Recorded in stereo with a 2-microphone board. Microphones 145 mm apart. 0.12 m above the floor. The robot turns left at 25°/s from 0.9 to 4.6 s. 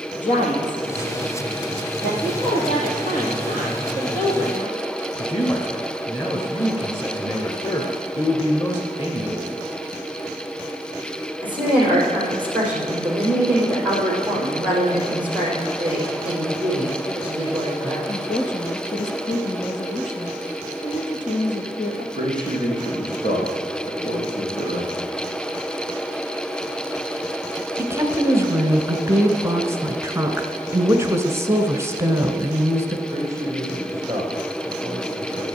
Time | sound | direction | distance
0.1 | a woman speaking | 55° left (ahead or behind) | 4.5 m
2.2 | a woman speaking | 135° left | 3.5 m
5.2 | a man speaking | 25° left (ahead or behind) | 1.9 m
11.4 | a woman speaking | 10° right (ahead or behind) | 5.5 m
18.1 | a woman speaking | 60° left (ahead or behind) | 2.5 m
22.1 | a man speaking | 60° left (ahead or behind) | 5.5 m
27.8 | a woman speaking | 20° right (ahead or behind) | 1.2 m
33.1 | a man speaking | 20° right (ahead or behind) | 6 m